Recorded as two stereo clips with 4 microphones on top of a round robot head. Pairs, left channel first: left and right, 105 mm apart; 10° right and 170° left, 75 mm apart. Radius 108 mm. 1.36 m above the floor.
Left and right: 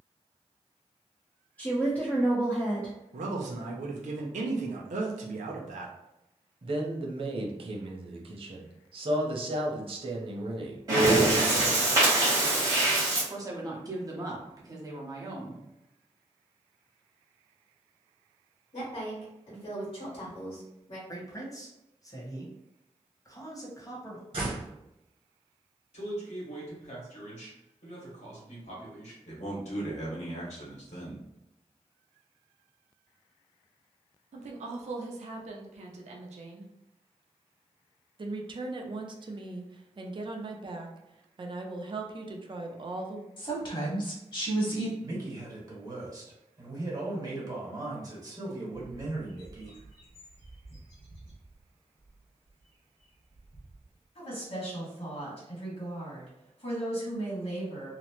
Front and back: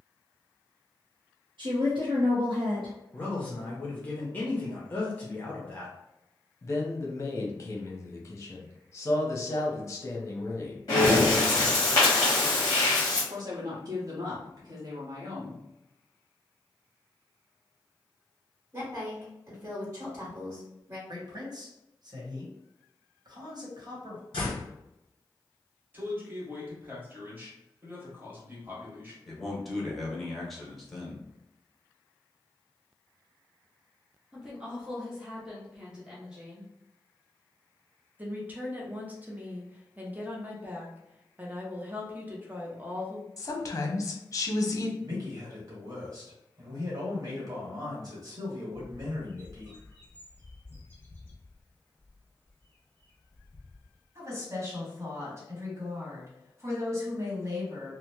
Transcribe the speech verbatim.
She lifted her noble head. Ruggles and I would have given anything on earth to be out of that. Then the maid came into the kitchen, saw the salad standing ready. Of course, I would not give them up because they were my own. Let bake and fill with chopped apples. Great prince, said he, cause a copper... Tillage gave way to pasturage, another cause of depopulation. It won't do to have any accidents then. Something awful has happened, panted Emma Jane. Then return at once to me and get on my back, and I will help you to drive all the... Sometimes she was eating... Mickey had it the worst, and we had all made up our minds that Sylvia would marry Mickey. Have a special thought and regard for those who may labor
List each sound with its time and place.
1.6 s a woman speaking: 170° left, 0.6 m
3.1 s a man speaking: 85° right, 0.6 m
6.6 s a man speaking: 60° right, 0.7 m
10.9 s breathing: 45° right, 0.9 m
13.3 s a woman speaking: 145° right, 1.0 m
18.7 s a woman speaking: 115° left, 1.4 m
21.1 s a man speaking: 150° left, 1.2 m
24.3 s a door slam: 40° right, 0.6 m
25.9 s a man speaking: 105° left, 1.4 m
29.3 s a man speaking: 80° left, 1.3 m
34.3 s a woman speaking: 105° right, 0.5 m
38.2 s a woman speaking: 125° right, 0.6 m
43.4 s a woman speaking: 40° left, 0.8 m
45.0 s a man speaking: 145° right, 1.4 m
48.7 s a bird: 60° left, 1.4 m
54.1 s a woman speaking: 115° left, 1.7 m